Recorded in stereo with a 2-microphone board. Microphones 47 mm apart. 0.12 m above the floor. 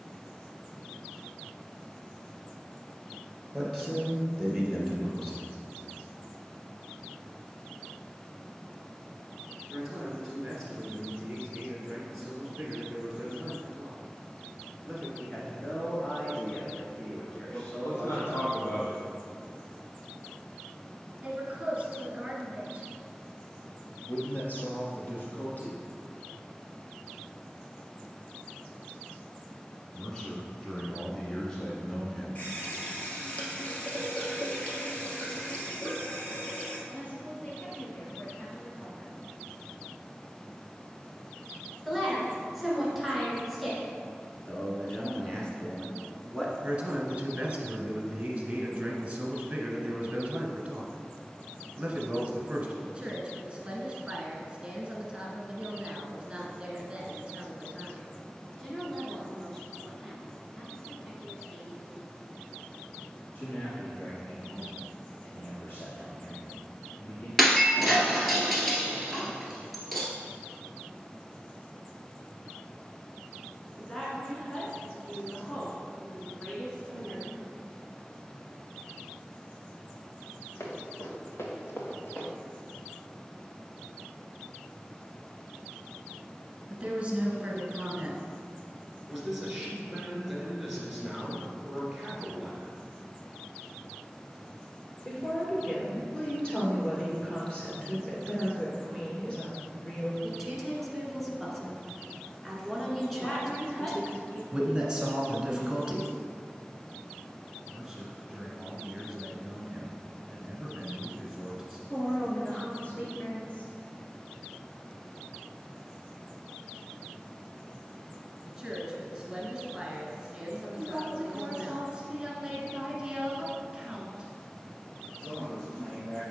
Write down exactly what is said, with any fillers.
Personne devi capire così. Wouldn't that solve the difficulty? Mercer, during all the years I've known him, and I suppose they kept you here for a time to help them. The lad's somewhat tired and stiff. Oh, the gentleman asked them. What? For a time, the two messengers were with the age ate and drank so much bigger that there was no time for talk. Left it well as the first one. Church, with a splendid spire that stands on the top of the hill now, was not there then in some of the time. General level of emotions, what happened? How does it affect your state? Soon after the Greg came home, and never sat down here. We began. Is that Green Hut? It was the home of the greatest American. There was no further comment. Was this a sheep land then, as it is now, or a cattle land? Before I begin, will you tell me whether you consented that Barefoot Queen is a real... Two tablespoonfuls of butter. Add one onion chopped and two cookies. Wouldn't that solve the difficulty? Mercer, during all the years that I've known him, had never been moved before to pour over the hot sweeteners. Church with a splendid spire that stands on the top of the hill now. Speed up late idea of count. So on this money back.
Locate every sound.
3.5 s a man speaking: 10° left (ahead or behind), 1.9 m
9.7 s a man speaking: 5° right (ahead or behind), 1.4 m
15.2 s a man speaking: 20° left (ahead or behind), 1.9 m
17.5 s a man speaking: 65° left (ahead or behind), 2.5 m
21.2 s a woman speaking: 30° right (ahead or behind), 1.4 m
24.1 s a man speaking: 40° left (ahead or behind), 2 m
29.9 s a man speaking: 15° left (ahead or behind), 1.3 m
32.4 s a running tap: 35° left (ahead or behind), 1.4 m
36.9 s a woman speaking: 35° left (ahead or behind), 2 m
41.9 s a woman speaking: centre (ahead or behind), 1.5 m
44.5 s a man speaking: 20° left (ahead or behind), 1.3 m
46.6 s a man speaking: 30° right (ahead or behind), 1.1 m
52.8 s a woman speaking: 20° right (ahead or behind), 1.5 m
58.5 s a woman speaking: 10° left (ahead or behind), 1.7 m
63.4 s a man speaking: 45° left (ahead or behind), 2.5 m
67.4 s breaking glass: centre (ahead or behind), 1.5 m
73.8 s a woman speaking: 15° left (ahead or behind), 1.6 m
80.6 s running footsteps: 90° left, 2.5 m; by 82.3 s 60° left (ahead or behind), 2.5 m
86.7 s a woman speaking: 30° right (ahead or behind), 1.3 m
89.1 s a man speaking: 5° right (ahead or behind), 2 m
95.0 s a woman speaking: 20° left (ahead or behind), 2.0 m
100.2 s a woman speaking: centre (ahead or behind), 1.4 m
103.1 s a woman speaking: 20° left (ahead or behind), 1.6 m
104.5 s a man speaking: 20° right (ahead or behind), 1.1 m
107.7 s a man speaking: 5° right (ahead or behind), 1.7 m
111.9 s a woman speaking: 30° left (ahead or behind), 2 m
118.5 s a woman speaking: 10° right (ahead or behind), 1.5 m
120.8 s a woman speaking: 15° right (ahead or behind), 1.6 m
125.2 s a man speaking: 20° left (ahead or behind), 2.5 m